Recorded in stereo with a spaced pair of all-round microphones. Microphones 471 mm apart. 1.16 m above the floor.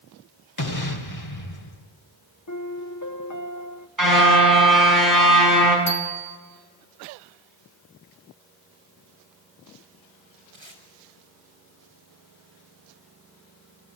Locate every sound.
0.6 s an explosion: 50° left (ahead or behind), 2 m
2.5 s a piano: 40° left (ahead or behind), 0.8 m
4.0 s a car horn: 40° right (ahead or behind), 5.5 m
5.9 s a bicycle bell: 40° left (ahead or behind), 2 m
10.5 s tape being pulled: 80° right, 5 m